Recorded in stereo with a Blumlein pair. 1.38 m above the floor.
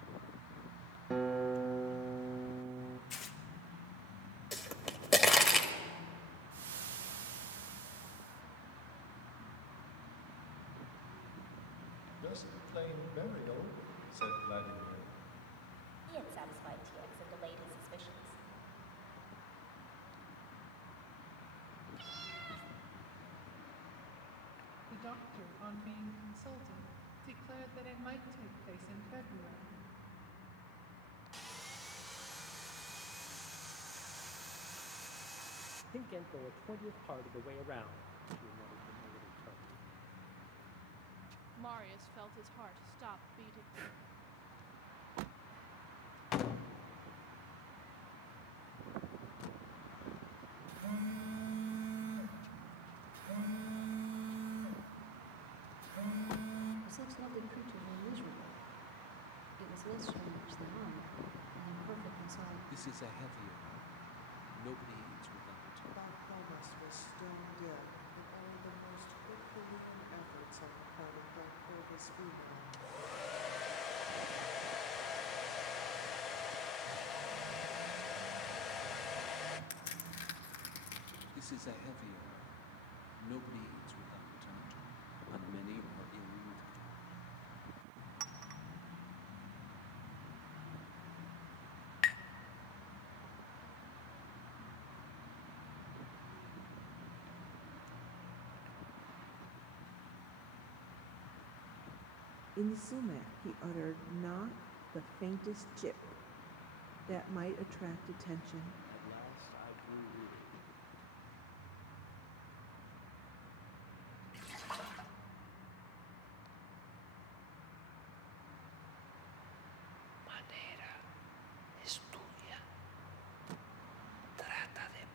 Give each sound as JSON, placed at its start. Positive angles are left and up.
{"t": 1.1, "sound": "a guitar", "azimuth_deg": -15, "distance_m": 0.6}
{"t": 3.1, "sound": "tearing paper", "azimuth_deg": 25, "distance_m": 1.2}
{"t": 4.5, "sound": "a pop", "azimuth_deg": 5, "distance_m": 1.8}
{"t": 6.5, "sound": "frying", "azimuth_deg": -60, "distance_m": 0.8}
{"t": 12.2, "sound": "a man speaking", "azimuth_deg": 50, "distance_m": 2.0}
{"t": 14.2, "sound": "a piano", "azimuth_deg": -50, "distance_m": 2.0}
{"t": 16.1, "sound": "a woman speaking", "azimuth_deg": -35, "distance_m": 3.0}
{"t": 22.0, "sound": "a cat meowing", "azimuth_deg": -15, "distance_m": 2.0}
{"t": 24.9, "sound": "a woman speaking", "azimuth_deg": -15, "distance_m": 2.0}
{"t": 31.3, "sound": "sawing", "azimuth_deg": -5, "distance_m": 0.6}
{"t": 35.9, "sound": "a man speaking", "azimuth_deg": 15, "distance_m": 0.6}
{"t": 41.6, "sound": "a woman speaking", "azimuth_deg": -30, "distance_m": 0.5}
{"t": 43.7, "sound": "breathing", "azimuth_deg": -35, "distance_m": 1.1}
{"t": 46.3, "sound": "a door slam", "azimuth_deg": 30, "distance_m": 0.8}
{"t": 50.7, "sound": "a phone buzzing", "azimuth_deg": -60, "distance_m": 2.0}
{"t": 56.9, "sound": "a woman speaking", "azimuth_deg": -50, "distance_m": 1.6}
{"t": 62.7, "sound": "a man speaking", "azimuth_deg": 30, "distance_m": 0.9}
{"t": 66.0, "sound": "a woman speaking", "azimuth_deg": 60, "distance_m": 1.2}
{"t": 72.7, "sound": "a hair dryer", "azimuth_deg": 25, "distance_m": 1.0}
{"t": 79.7, "sound": "a crack", "azimuth_deg": 55, "distance_m": 1.7}
{"t": 81.3, "sound": "a man speaking", "azimuth_deg": 45, "distance_m": 1.5}
{"t": 88.2, "sound": "a clink", "azimuth_deg": -35, "distance_m": 1.0}
{"t": 92.0, "sound": "tapping", "azimuth_deg": 30, "distance_m": 0.5}
{"t": 102.6, "sound": "a woman speaking", "azimuth_deg": -25, "distance_m": 0.5}
{"t": 108.9, "sound": "a man speaking", "azimuth_deg": 70, "distance_m": 0.5}
{"t": 114.3, "sound": "a splash", "azimuth_deg": 0, "distance_m": 1.4}
{"t": 120.3, "sound": "whispering", "azimuth_deg": -35, "distance_m": 0.9}